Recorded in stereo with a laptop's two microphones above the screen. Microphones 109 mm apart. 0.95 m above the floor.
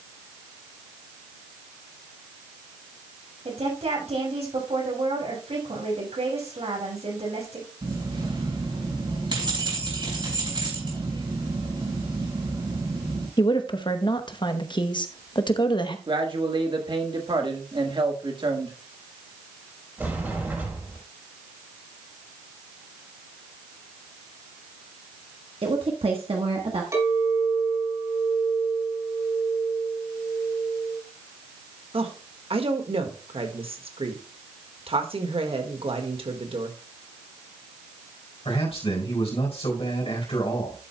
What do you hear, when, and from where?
3.5 s a woman speaking: 75° right (ahead or behind), 6.5 m
7.8 s keys jangling: 50° right (ahead or behind), 5.5 m
13.4 s a woman speaking: 45° left (ahead or behind), 0.9 m
16.1 s a man speaking: 50° right (ahead or behind), 1.6 m
20.0 s a sliding door: 20° right (ahead or behind), 4 m
25.6 s a woman speaking: 60° right (ahead or behind), 1.2 m
26.9 s a clink: 30° right (ahead or behind), 4.5 m
31.9 s a woman speaking: 60° right (ahead or behind), 1.5 m
38.5 s a man speaking: 65° left (ahead or behind), 4 m